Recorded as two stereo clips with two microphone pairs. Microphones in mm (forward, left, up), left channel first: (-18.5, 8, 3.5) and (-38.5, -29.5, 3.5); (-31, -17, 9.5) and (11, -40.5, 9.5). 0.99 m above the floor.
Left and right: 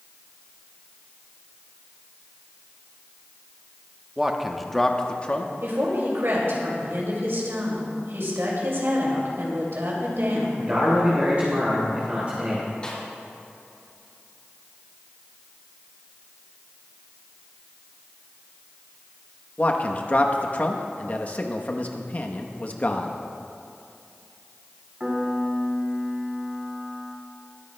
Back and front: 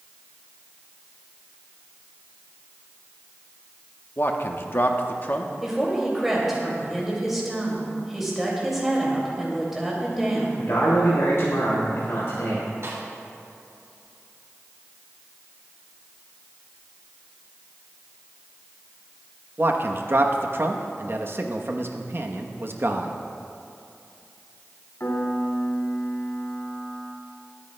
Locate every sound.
4.2 s a man speaking: 175° left, 0.9 m; by 5.5 s 110° left, 0.9 m
5.6 s a woman speaking: 115° right, 2 m
10.6 s a man speaking: 175° right, 3.5 m
12.8 s a snare drum: 5° right, 3 m
19.6 s a man speaking: 5° left, 0.9 m
25.0 s a piano: straight behind, 2 m